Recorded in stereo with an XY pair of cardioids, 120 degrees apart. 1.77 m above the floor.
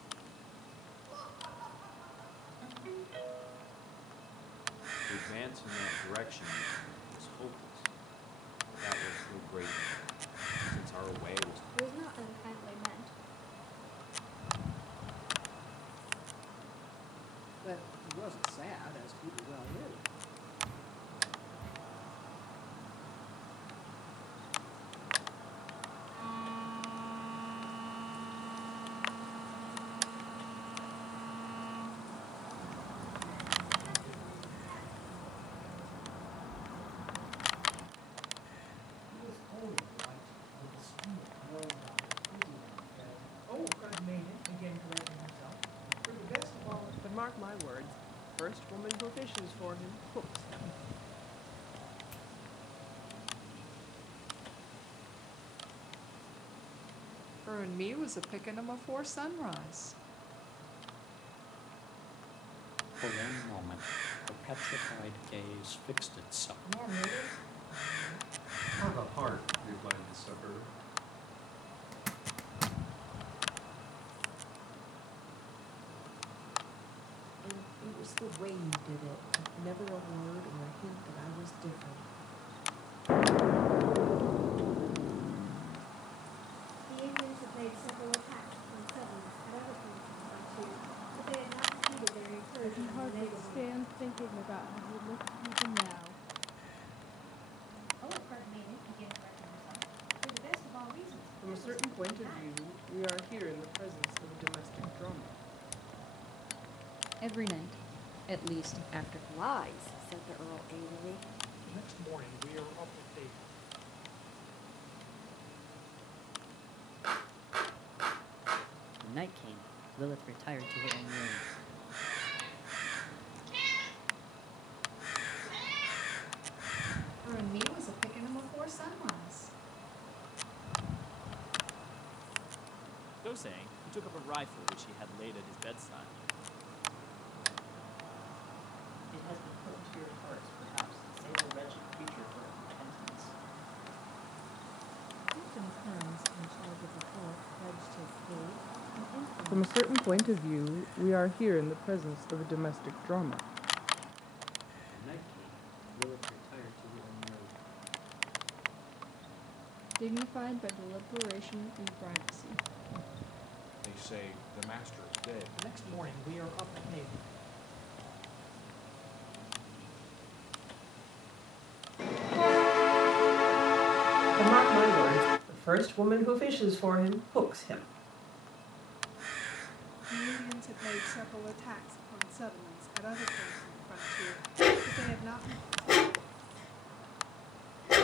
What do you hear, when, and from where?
1.1 s laughter: 55° right, 4.5 m; by 2.5 s 45° right, 4 m
2.6 s a ringtone: 50° right, 9 m
5.1 s a man speaking: 65° left, 2.5 m
11.8 s a woman speaking: 20° right, 4 m
17.6 s a man speaking: 20° left, 2 m
19.6 s a thud: 40° right, 4.5 m
26.1 s a violin: 40° right, 8 m
32.6 s a child speaking: 65° right, 6 m
39.1 s a man speaking: 55° right, 9.5 m
43.5 s a woman speaking: 55° right, 7 m
47.0 s a woman speaking: 35° left, 1.6 m
52.1 s a pop: 25° left, 1.4 m
57.5 s a woman speaking: 10° right, 2 m
63.0 s a man speaking: 45° left, 2 m
66.6 s a woman speaking: 45° right, 7 m
68.8 s a man speaking: 55° right, 8 m
71.9 s a zipper: 15° right, 1.0 m
77.4 s a woman speaking: 35° right, 4.5 m
83.1 s an explosion: 50° left, 0.6 m
86.9 s a woman speaking: 70° right, 3.5 m
92.6 s a woman speaking: 30° left, 0.9 m
98.0 s a woman speaking: 50° right, 10 m
101.4 s a woman speaking: 20° right, 3.5 m
107.2 s a woman speaking: straight ahead, 1.8 m
109.3 s a woman speaking: 40° left, 1.7 m
111.7 s a man speaking: 60° left, 3 m
117.0 s a clap: 60° right, 6.5 m
119.0 s a man speaking: 45° right, 1.2 m
120.6 s a cat meowing: 65° right, 6 m
127.2 s a woman speaking: 50° right, 9.5 m
133.2 s a man speaking: straight ahead, 0.9 m
139.1 s a man speaking: 50° right, 10 m
145.3 s a woman speaking: 35° right, 1.6 m
149.5 s a woman speaking: 10° left, 0.6 m
154.9 s a man speaking: 65° left, 4 m
160.0 s a woman speaking: 20° right, 1.5 m
163.8 s a man speaking: 50° left, 3.5 m
165.6 s a man speaking: 30° right, 4 m
172.0 s a bell: 40° left, 0.7 m
174.4 s a woman speaking: 50° right, 7.5 m
180.1 s a woman speaking: 10° right, 3.5 m
184.6 s a dog barking: 55° left, 4 m